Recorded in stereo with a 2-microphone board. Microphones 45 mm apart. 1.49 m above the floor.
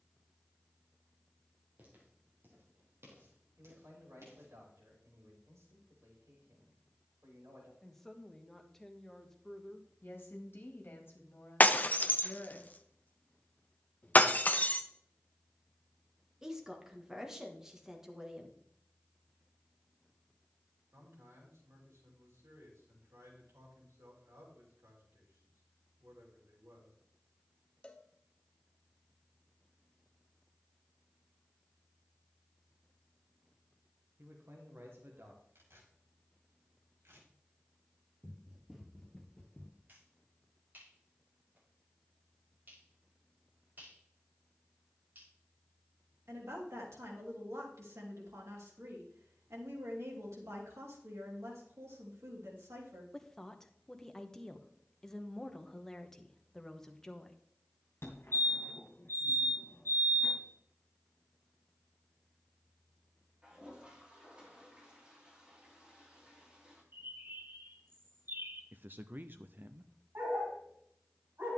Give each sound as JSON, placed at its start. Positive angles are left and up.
{"t": 1.8, "sound": "footsteps", "side_deg": -40, "distance_m": 3.5}
{"t": 3.6, "sound": "a man speaking", "side_deg": -80, "distance_m": 5.0}
{"t": 7.8, "sound": "a woman speaking", "side_deg": 10, "distance_m": 1.3}
{"t": 10.0, "sound": "a woman speaking", "side_deg": 50, "distance_m": 2.0}
{"t": 11.6, "sound": "breaking glass", "side_deg": 35, "distance_m": 0.7}
{"t": 16.4, "sound": "a woman speaking", "side_deg": -10, "distance_m": 1.7}
{"t": 20.9, "sound": "a man speaking", "side_deg": -85, "distance_m": 4.5}
{"t": 27.8, "sound": "a cowbell", "side_deg": 25, "distance_m": 0.9}
{"t": 34.2, "sound": "a man speaking", "side_deg": -55, "distance_m": 1.5}
{"t": 35.5, "sound": "tearing paper", "side_deg": -65, "distance_m": 4.0}
{"t": 38.2, "sound": "running footsteps", "side_deg": -20, "distance_m": 2.0}
{"t": 39.9, "sound": "a finger snap", "side_deg": -40, "distance_m": 6.0}
{"t": 46.3, "sound": "a woman speaking", "side_deg": -80, "distance_m": 3.0}
{"t": 53.1, "sound": "a woman speaking", "side_deg": 10, "distance_m": 1.0}
{"t": 58.0, "sound": "a fire alarm", "side_deg": 55, "distance_m": 2.0}
{"t": 63.4, "sound": "a toilet flushing", "side_deg": -20, "distance_m": 3.0}
{"t": 66.9, "sound": "a bird", "side_deg": -50, "distance_m": 1.1}
{"t": 68.7, "sound": "a man speaking", "side_deg": -45, "distance_m": 0.5}
{"t": 70.2, "sound": "a dog barking", "side_deg": -55, "distance_m": 5.0}